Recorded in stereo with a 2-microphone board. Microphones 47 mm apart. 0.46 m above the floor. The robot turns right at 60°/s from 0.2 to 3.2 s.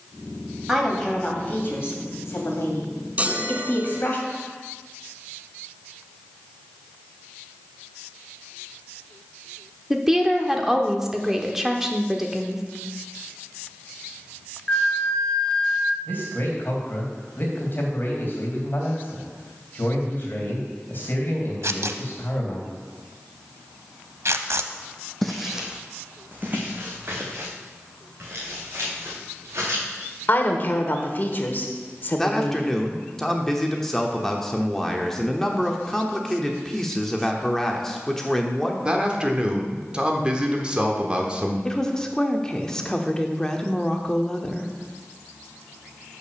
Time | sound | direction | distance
0.7 | a woman speaking | 10° right (ahead or behind) | 2 m
3.2 | a chime | 30° right (ahead or behind) | 0.8 m
9.9 | a woman speaking | 10° right (ahead or behind) | 0.8 m
14.7 | a flute | 20° left (ahead or behind) | 0.6 m
16.1 | a man speaking | 45° left (ahead or behind) | 2.5 m
21.6 | tearing paper | 75° right (ahead or behind) | 0.5 m
25.2 | footsteps | 5° left (ahead or behind) | 1.1 m
30.3 | a woman speaking | 40° left (ahead or behind) | 1.1 m
32.2 | a man speaking | 5° left (ahead or behind) | 0.9 m
38.9 | a man speaking | 20° right (ahead or behind) | 1.1 m
41.6 | a woman speaking | 10° left (ahead or behind) | 0.7 m